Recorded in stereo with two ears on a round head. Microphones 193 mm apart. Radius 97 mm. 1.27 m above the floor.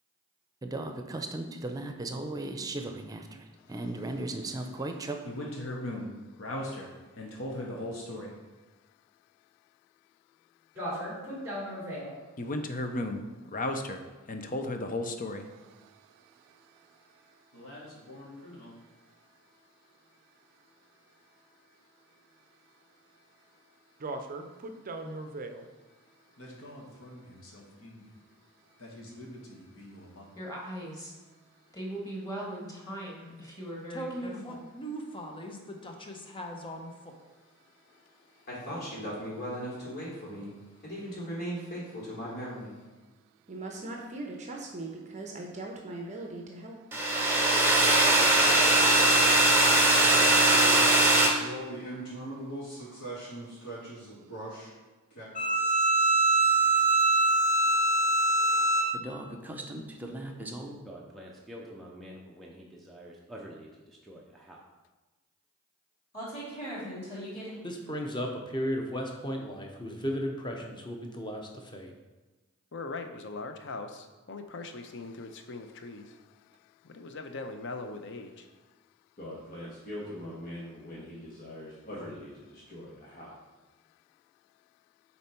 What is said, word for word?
A dog accustomed to the lap is always shivering after it, and renders himself quite troubled. He went to her room, roused her, and told her the whole story. Daughter, put down your veil. He went to her room, roused her, and told her the whole story. The lad is a born criminal. Daughter, put down your veil. Let God throw himself in you, that his liberty be your love. Your eyes, they will be well in time if you are very Tell careful. Tell me what new follies the Duchess has on foot. I thought she loved me well enough to wait for me, and even to remain faithful to my Marion. You must not fear to trust me, because I doubt my ability to help. Will the interminable succession of stretches of brush kept. A dog accustomed to the lap is old. God plants guilt among men when he desires utterly to destroy a house. I'll take care of him until you get it. This brings up a period of West Point life whose vivid impressions will be the last to fade. Where right was a large house, only partially seen through its screen of trees, but it was evidently mellow with age. God plants guilt among men when he desires utterly to destroy a house.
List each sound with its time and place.
0.6 s a man speaking: 15° right (ahead or behind), 0.6 m
5.2 s a man speaking: 65° left (ahead or behind), 0.9 m
10.8 s a woman speaking: 10° right (ahead or behind), 3.5 m
12.4 s a man speaking: 40° left (ahead or behind), 0.7 m
17.5 s a man speaking: 65° left (ahead or behind), 2 m
24.0 s a woman speaking: 40° right (ahead or behind), 0.6 m
26.4 s a man speaking: 70° left (ahead or behind), 1.6 m
30.4 s a woman speaking: 15° left (ahead or behind), 1.5 m
33.9 s a woman speaking: 25° left (ahead or behind), 0.9 m
38.5 s a man speaking: 50° left (ahead or behind), 3 m
43.5 s a woman speaking: 35° right (ahead or behind), 0.8 m
46.9 s a hair dryer: 10° right (ahead or behind), 1.0 m
51.4 s a man speaking: 80° left, 3.5 m
55.4 s a violin: 35° left (ahead or behind), 1.4 m
58.9 s a man speaking: 10° right (ahead or behind), 0.9 m
60.9 s a man speaking: centre (ahead or behind), 0.7 m
66.1 s a woman speaking: 30° left (ahead or behind), 3 m
67.6 s a man speaking: 20° left (ahead or behind), 0.8 m
72.7 s a man speaking: 55° left (ahead or behind), 0.6 m
79.2 s a man speaking: 40° left (ahead or behind), 1.5 m